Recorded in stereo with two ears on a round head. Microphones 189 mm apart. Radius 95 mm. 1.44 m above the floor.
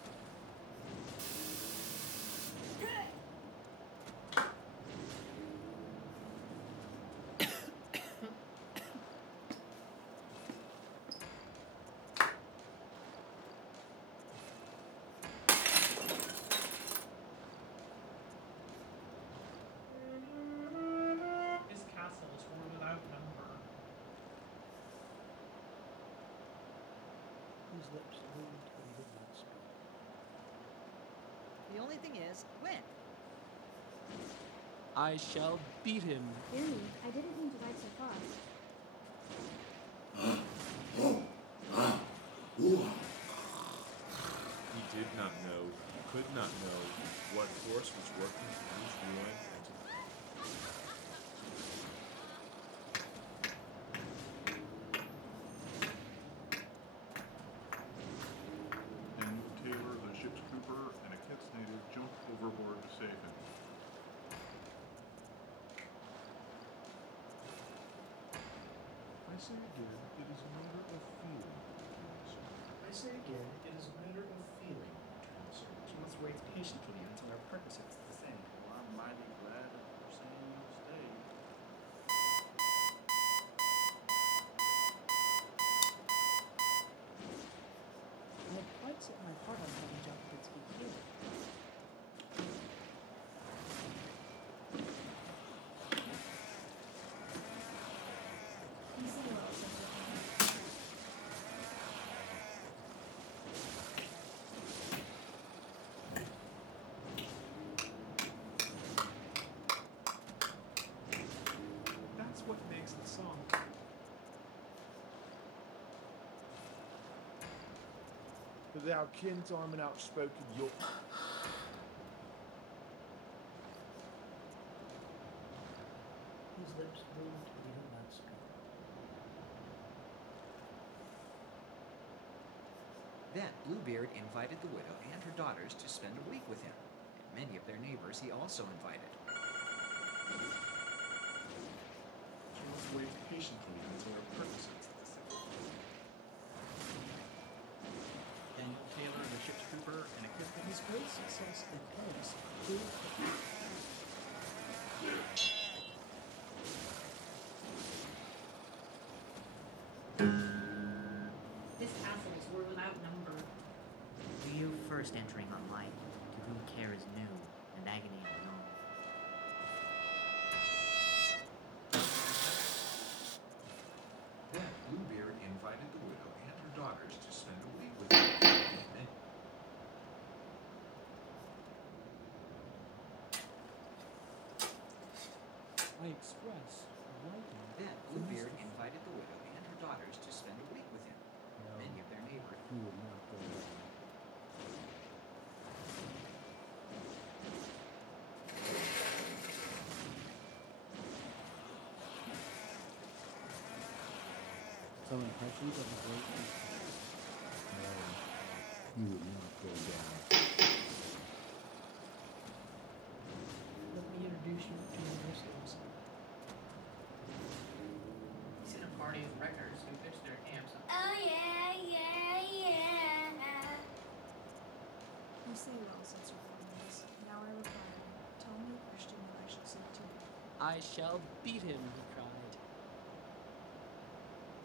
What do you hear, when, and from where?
1.2 s a hiss: 75° right (ahead or behind), 3.5 m
2.6 s a shout: 25° right (ahead or behind), 1.6 m
4.3 s a clap: 65° left (ahead or behind), 2.0 m
7.4 s a cough: centre (ahead or behind), 1.0 m
9.5 s a squeak: 45° right (ahead or behind), 1.2 m
12.2 s a clap: 70° left (ahead or behind), 1.4 m
15.5 s breaking glass: 10° right (ahead or behind), 0.6 m
19.9 s a flute: 50° right (ahead or behind), 7.5 m
21.7 s a woman speaking: 50° right (ahead or behind), 8 m
27.7 s a man speaking: 30° right (ahead or behind), 1.1 m
31.7 s a woman speaking: 60° right (ahead or behind), 0.5 m
35.0 s a woman speaking: 70° right (ahead or behind), 0.5 m
36.5 s a woman speaking: 35° left (ahead or behind), 0.8 m
40.1 s a shout: 80° left, 3 m
43.3 s snoring: 70° right (ahead or behind), 1.3 m
44.7 s a man speaking: 65° right (ahead or behind), 1.2 m
49.8 s a giggle: 75° left (ahead or behind), 0.9 m
52.9 s hammering: 60° left (ahead or behind), 4.5 m
59.2 s a man speaking: 90° left, 1.6 m
65.8 s a finger snap: 50° right (ahead or behind), 7.5 m
69.3 s a man speaking: 75° left (ahead or behind), 0.7 m
72.8 s a man speaking: 45° right (ahead or behind), 4.5 m
75.9 s a man speaking: 75° left (ahead or behind), 1.9 m
78.5 s a man speaking: 75° right (ahead or behind), 2 m
82.1 s an alarm clock: 50° right (ahead or behind), 1.2 m
85.8 s chewing: 20° left (ahead or behind), 0.5 m
88.5 s a woman speaking: 20° left (ahead or behind), 0.8 m
92.2 s a drawer: 60° right (ahead or behind), 1.6 m
99.0 s a woman speaking: 85° right, 2.5 m
100.4 s a gunshot: 70° left (ahead or behind), 1.1 m
104.0 s a clap: 85° left, 5 m
107.8 s a clap: 40° right (ahead or behind), 4 m
112.2 s a man speaking: 75° right (ahead or behind), 2.5 m
113.5 s a clap: 10° right (ahead or behind), 0.9 m
118.7 s a man speaking: 30° right (ahead or behind), 0.9 m
120.8 s breathing: 20° left (ahead or behind), 1.0 m
126.6 s a man speaking: 60° left (ahead or behind), 2 m
133.3 s a man speaking: 55° right (ahead or behind), 1.3 m
139.3 s a phone ringing: 75° right (ahead or behind), 7.5 m
142.6 s a man speaking: 85° left, 1.9 m
145.3 s a cowbell: 65° right (ahead or behind), 4.5 m
148.6 s a man speaking: 70° right (ahead or behind), 1.2 m
150.6 s a man speaking: 40° left (ahead or behind), 1.3 m
153.2 s a whoosh: 40° left (ahead or behind), 3 m
155.4 s a bell: centre (ahead or behind), 0.5 m
160.2 s a piano: 65° right (ahead or behind), 2.5 m
161.8 s a woman speaking: 55° right (ahead or behind), 6 m
164.4 s a man speaking: 65° left (ahead or behind), 1.0 m
168.2 s a trumpet: 30° right (ahead or behind), 2.5 m
171.9 s sawing: 55° right (ahead or behind), 0.5 m
174.5 s a man speaking: 80° right, 5.5 m
178.1 s hammering: 15° right (ahead or behind), 1.4 m
183.3 s breathing: 45° right (ahead or behind), 7.5 m
186.0 s a man speaking: 30° right (ahead or behind), 0.8 m
187.7 s a man speaking: 50° right (ahead or behind), 2.5 m
191.6 s a man speaking: 10° right (ahead or behind), 0.5 m
198.4 s a sliding door: 40° left (ahead or behind), 1.2 m
205.1 s a man speaking: 40° right (ahead or behind), 0.6 m
207.7 s a man speaking: 30° left (ahead or behind), 0.6 m
210.3 s hammering: 55° right (ahead or behind), 1.6 m
213.9 s a man speaking: 50° right (ahead or behind), 1.7 m
218.6 s a man speaking: 55° right (ahead or behind), 7.5 m
220.9 s singing: 90° left, 5.5 m
225.4 s a woman speaking: 60° right (ahead or behind), 1.4 m
230.6 s a woman speaking: 65° right (ahead or behind), 0.8 m